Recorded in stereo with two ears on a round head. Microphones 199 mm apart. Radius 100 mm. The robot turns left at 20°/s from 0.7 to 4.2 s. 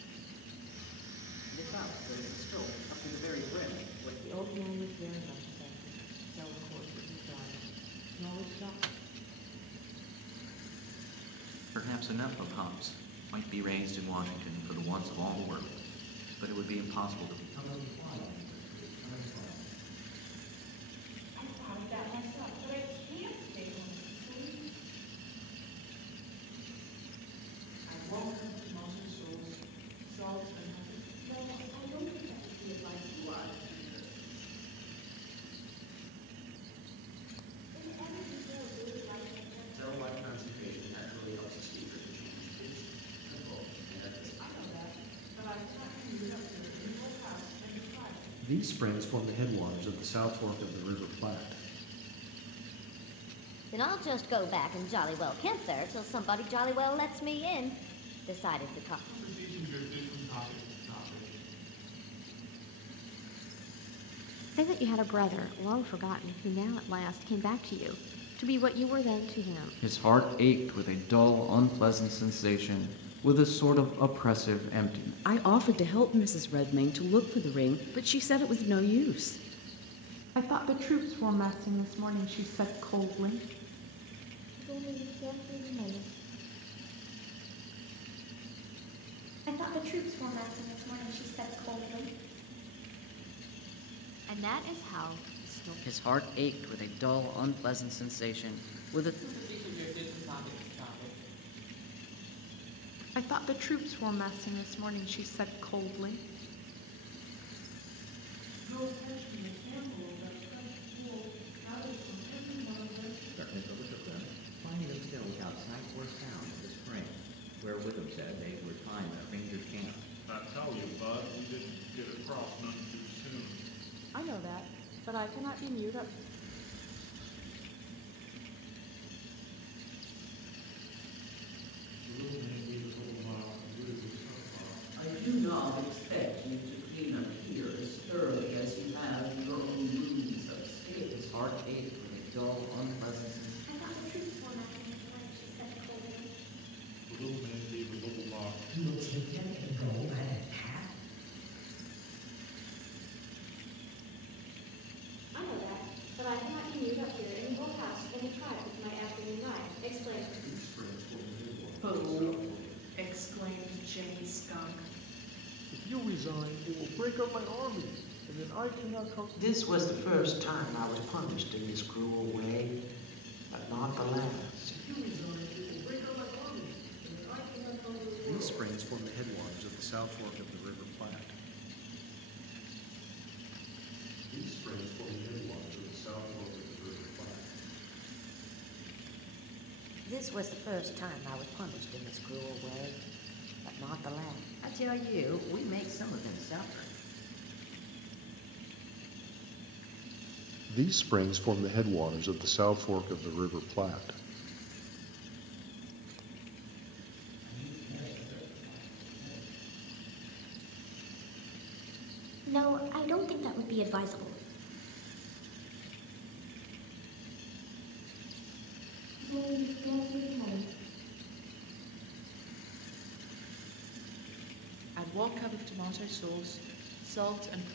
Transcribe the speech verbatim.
The old man was very much affected, so of course was his daughter, nor was Jacques. Perhaps enough of hops might be raised in Washington for the wants of all the world, but it would be impossible to become a transplant. I thought of that myself, but I can't stay home, Cicely. I won't have tomato sauce, salt and pepper. Well, I don't think that would be advice you are a teacher. In energy for daily life and cell life concentration naturally helps the speaker to change pitch, tempo, and emphasis. I know that, but I thought you knew that we were in your house and your private. These springs form the headwaters of the South Fork of the River Platte. Then I'll just go back and jolly well camp there till somebody jolly well lets me in, decided the couple. Conversation drifted from topic to topic. Say that you had a brother, long forgotten, who now at last came back to you, to be what you were then to him. His heart ached with a dull, unpleasant sensation, with a sort of oppressive emptiness. I offered to help Missus Redmayne to look for the ring, but she said it was no use. I thought the troops were massing this morning, she said coldly. It's only a moment. I thought the troops were massing this morning, she said coldly. And that is how the story... His heart ached with a dull, unpleasant sensation, with a... Conversation drifted from topic to topic. I thought the troops were massing this morning, she said coldly. No catching a sample of that French wool gathered from every one of their... Darkness overtook them, finding them still without sight or sound of the spring, where Witham said they would find the Rangers' camp. I tell you, Bud, we didn't get across none too soon. I know that, but I cannot be mute up. The little man gave a little laugh as good as a snuff box. I do not expect you to clean up here as thoroughly as you have in your own rooms upstairs. His heart ached with a dull, unpleasant sensation. I thought the troops were massing this morning, she said coldly. The little man gave a little laugh. We will take them and go by that path. I know that, but I cannot be mute up here in your house and deprived of my afternoon ride, exclaimed... These springs form the headwaters of the South Fork. Exclaimed Jimmy Skunk. If you resign, it will break up my army, and then I cannot come... This was the first time I was punished in this cruel way, but not the last. If you resign, it will break up my army, and then I cannot come to the world. These springs form the headwaters of the South Fork of the River Platte. These springs form the headwaters of the South Fork of the River Platte. This was the first time I was punished in this cruel way, but not the last. I tell you, we make some of them suffer. These springs form the headwaters of the South Fork of the River Platte. No, I don't think that would be advisable. It's only a scanty moment. Add one cup of tomato sauce, salt and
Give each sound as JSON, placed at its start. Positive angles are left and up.
{"t": 1.5, "sound": "a man speaking", "azimuth_deg": 110, "distance_m": 2.5}
{"t": 4.2, "sound": "a woman speaking", "side_deg": -5, "distance_m": 2.0}
{"t": 8.8, "sound": "a microwave", "side_deg": -70, "distance_m": 0.6}
{"t": 11.8, "sound": "a man speaking", "side_deg": -80, "distance_m": 1.6}
{"t": 17.5, "sound": "a man speaking", "side_deg": -70, "distance_m": 8.0}
{"t": 21.4, "sound": "a woman speaking", "side_deg": -50, "distance_m": 9.0}
{"t": 27.9, "sound": "a woman speaking", "side_deg": -70, "distance_m": 7.0}
{"t": 31.2, "sound": "a woman speaking", "side_deg": -50, "distance_m": 4.5}
{"t": 33.0, "sound": "a woman speaking", "side_deg": -45, "distance_m": 7.0}
{"t": 37.7, "sound": "a woman speaking", "side_deg": -35, "distance_m": 6.5}
{"t": 39.7, "sound": "a man speaking", "side_deg": -90, "distance_m": 4.5}
{"t": 44.4, "sound": "a woman speaking", "side_deg": -75, "distance_m": 7.5}
{"t": 48.4, "sound": "a man speaking", "side_deg": -75, "distance_m": 1.0}
{"t": 53.7, "sound": "a woman speaking", "side_deg": 25, "distance_m": 0.7}
{"t": 59.1, "sound": "a man speaking", "side_deg": -75, "distance_m": 4.5}
{"t": 64.6, "sound": "a woman speaking", "side_deg": 65, "distance_m": 0.6}
{"t": 69.8, "sound": "a man speaking", "side_deg": 85, "distance_m": 0.6}
{"t": 75.2, "sound": "a woman speaking", "side_deg": 50, "distance_m": 0.5}
{"t": 80.3, "sound": "a woman speaking", "side_deg": -75, "distance_m": 0.9}
{"t": 84.6, "sound": "a woman speaking", "side_deg": 0, "distance_m": 1.7}
{"t": 89.5, "sound": "a woman speaking", "side_deg": -35, "distance_m": 3.0}
{"t": 94.3, "sound": "a woman speaking", "side_deg": -60, "distance_m": 0.8}
{"t": 95.8, "sound": "a man speaking", "side_deg": 55, "distance_m": 0.6}
{"t": 99.2, "sound": "a man speaking", "side_deg": -20, "distance_m": 3.5}
{"t": 103.2, "sound": "a woman speaking", "side_deg": 60, "distance_m": 0.7}
{"t": 108.7, "sound": "a woman speaking", "side_deg": -60, "distance_m": 3.5}
{"t": 113.4, "sound": "a man speaking", "side_deg": -40, "distance_m": 1.2}
{"t": 120.3, "sound": "a man speaking", "side_deg": 60, "distance_m": 2.0}
{"t": 124.1, "sound": "a woman speaking", "side_deg": -15, "distance_m": 0.9}
{"t": 126.2, "sound": "tapping", "side_deg": -30, "distance_m": 3.5}
{"t": 132.1, "sound": "a man speaking", "side_deg": -70, "distance_m": 3.0}
{"t": 135.0, "sound": "a woman speaking", "side_deg": -75, "distance_m": 7.5}
{"t": 141.1, "sound": "a man speaking", "side_deg": -75, "distance_m": 1.5}
{"t": 143.7, "sound": "a woman speaking", "side_deg": -45, "distance_m": 5.0}
{"t": 147.1, "sound": "a man speaking", "side_deg": 0, "distance_m": 3.0}
{"t": 148.7, "sound": "a man speaking", "side_deg": -55, "distance_m": 8.0}
{"t": 155.3, "sound": "a woman speaking", "side_deg": -25, "distance_m": 4.5}
{"t": 160.4, "sound": "a man speaking", "side_deg": -70, "distance_m": 3.5}
{"t": 161.8, "sound": "a woman speaking", "side_deg": -45, "distance_m": 3.0}
{"t": 165.7, "sound": "a man speaking", "side_deg": -20, "distance_m": 1.5}
{"t": 169.4, "sound": "a woman speaking", "side_deg": 80, "distance_m": 2.5}
{"t": 174.7, "sound": "a man speaking", "side_deg": -40, "distance_m": 4.5}
{"t": 178.2, "sound": "a man speaking", "side_deg": -65, "distance_m": 1.2}
{"t": 184.2, "sound": "a man speaking", "side_deg": 0, "distance_m": 5.0}
{"t": 190.1, "sound": "a woman speaking", "side_deg": -15, "distance_m": 1.2}
{"t": 194.6, "sound": "a woman speaking", "side_deg": 75, "distance_m": 0.9}
{"t": 200.7, "sound": "a man speaking", "side_deg": -20, "distance_m": 0.6}
{"t": 207.4, "sound": "a man speaking", "side_deg": -65, "distance_m": 7.0}
{"t": 212.5, "sound": "a woman speaking", "side_deg": -65, "distance_m": 1.4}
{"t": 219.2, "sound": "a woman speaking", "side_deg": -90, "distance_m": 5.5}
{"t": 225.0, "sound": "a woman speaking", "side_deg": -50, "distance_m": 1.0}